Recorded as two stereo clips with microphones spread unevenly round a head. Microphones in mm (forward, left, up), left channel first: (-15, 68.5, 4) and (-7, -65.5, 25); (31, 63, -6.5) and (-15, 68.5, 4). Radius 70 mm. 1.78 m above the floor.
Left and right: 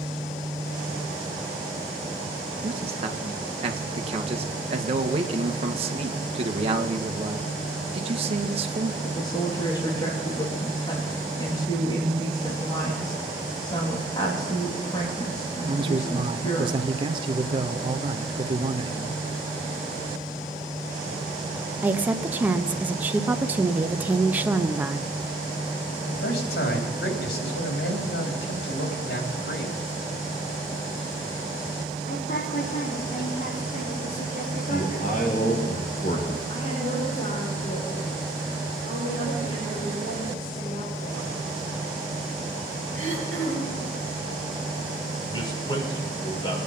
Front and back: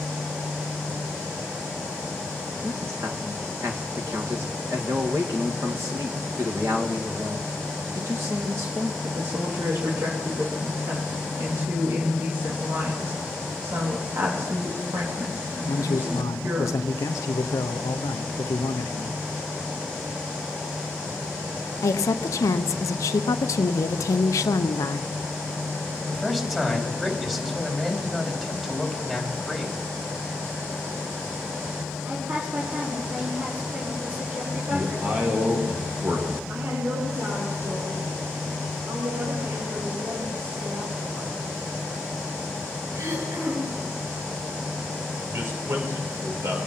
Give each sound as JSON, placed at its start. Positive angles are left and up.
{"t": 2.6, "sound": "a man speaking", "azimuth_deg": -135, "distance_m": 1.9}
{"t": 9.0, "sound": "a woman speaking", "azimuth_deg": 155, "distance_m": 3.5}
{"t": 15.7, "sound": "a man speaking", "azimuth_deg": -30, "distance_m": 1.0}
{"t": 21.8, "sound": "a woman speaking", "azimuth_deg": -10, "distance_m": 0.9}
{"t": 26.1, "sound": "a man speaking", "azimuth_deg": 90, "distance_m": 4.0}
{"t": 32.0, "sound": "a woman speaking", "azimuth_deg": 130, "distance_m": 4.5}
{"t": 34.7, "sound": "a man speaking", "azimuth_deg": 130, "distance_m": 6.0}
{"t": 36.5, "sound": "a woman speaking", "azimuth_deg": 150, "distance_m": 7.5}
{"t": 43.0, "sound": "throat clearing", "azimuth_deg": 170, "distance_m": 9.5}
{"t": 45.3, "sound": "a man speaking", "azimuth_deg": 155, "distance_m": 6.0}